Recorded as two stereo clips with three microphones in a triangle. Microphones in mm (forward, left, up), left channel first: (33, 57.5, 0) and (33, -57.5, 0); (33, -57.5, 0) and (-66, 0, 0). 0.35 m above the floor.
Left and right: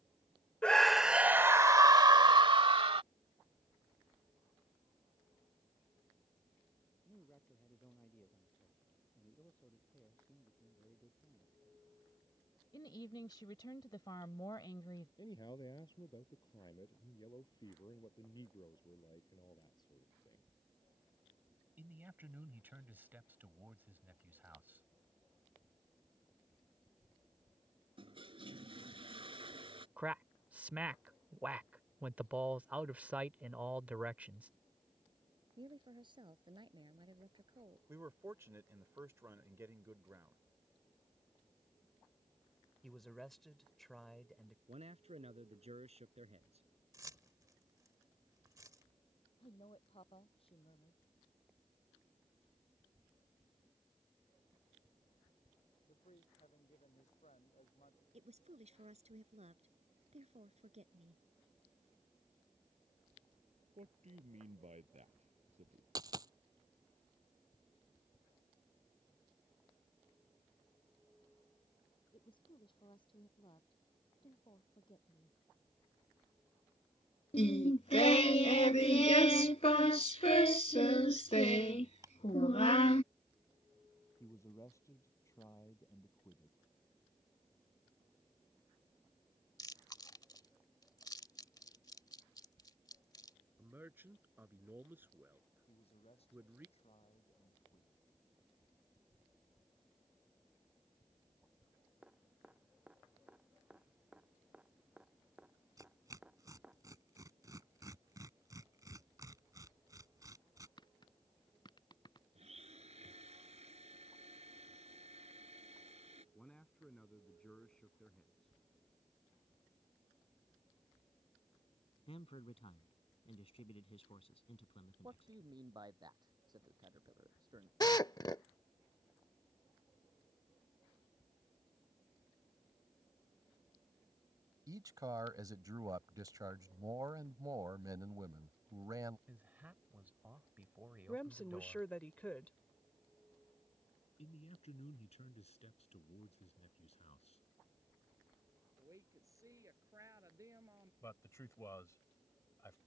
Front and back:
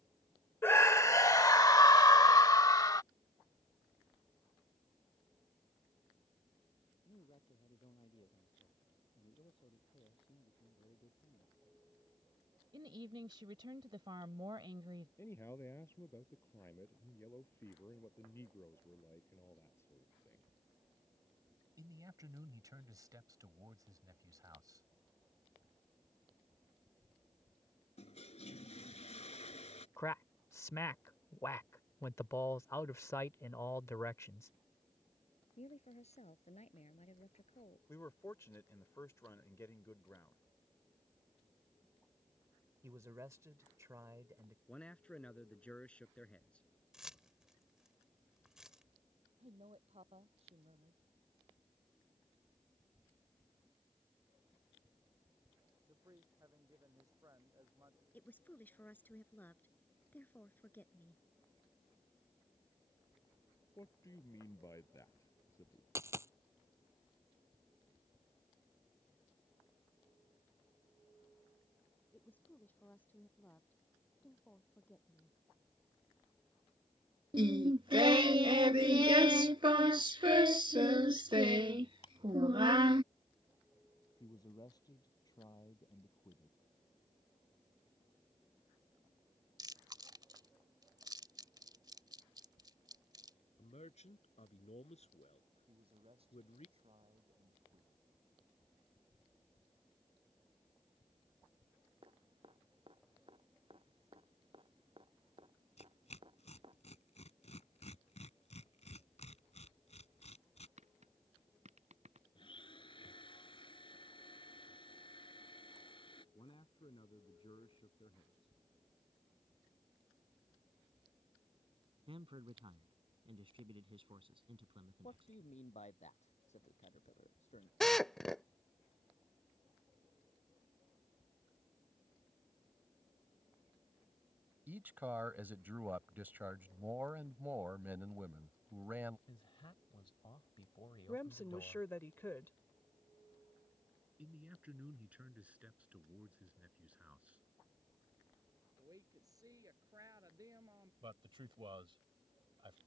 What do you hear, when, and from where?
0.6 s a scream: 20° left; by 3.0 s 80° right
7.0 s a man speaking: 15° left
12.7 s a woman speaking: 125° left
15.2 s a man speaking: 40° left
21.8 s a man speaking: 160° right
28.0 s a toilet flushing: 50° right
30.0 s a man speaking: 30° right
35.6 s a woman speaking: 45° right
37.9 s a man speaking: 60° right
42.8 s a man speaking: 175° left
44.7 s a man speaking: 110° right
46.9 s keys jangling: 125° right
49.4 s a woman speaking: 125° left
55.8 s a man speaking: 90° left
58.1 s a woman speaking: 105° right
63.8 s a man speaking: 90° right
66.0 s a dropped coin: 145° right
72.1 s a woman speaking: 45° left
77.3 s singing: 110° left
82.0 s ticking: 35° right
84.2 s a man speaking: 25° left
89.6 s chewing: 120° left
93.6 s a man speaking: 20° right
95.7 s a man speaking: 120° left
102.0 s dripping: 170° right
105.8 s tearing paper: 30° right
110.8 s tapping: 140° left
112.3 s a blender: 70° right
116.3 s a man speaking: 5° left
122.1 s a man speaking: 115° left
125.0 s a man speaking: 35° right
127.8 s a drill: 55° left
134.7 s a man speaking: 140° right
139.3 s a man speaking: 20° right
141.1 s a woman speaking: 25° left
144.2 s a man speaking: 75° left
148.8 s a woman speaking: 150° right
151.0 s a man speaking: 145° left